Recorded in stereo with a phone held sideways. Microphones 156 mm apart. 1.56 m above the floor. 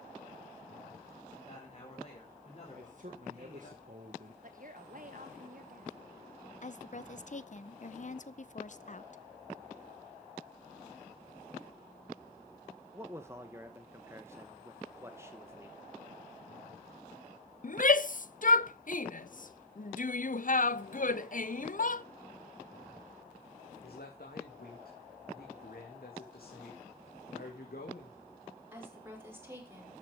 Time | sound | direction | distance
1.4 | a man speaking | 45° left (ahead or behind) | 4 m
2.7 | a man speaking | 55° right (ahead or behind) | 1.8 m
4.4 | a woman speaking | 55° right (ahead or behind) | 1.7 m
6.6 | a woman speaking | 50° left (ahead or behind) | 0.7 m
12.9 | a man speaking | 15° right (ahead or behind) | 1.2 m
17.6 | a shout | 55° left (ahead or behind) | 0.7 m
23.8 | a man speaking | 70° left (ahead or behind) | 2.5 m
28.7 | a woman speaking | 15° right (ahead or behind) | 5 m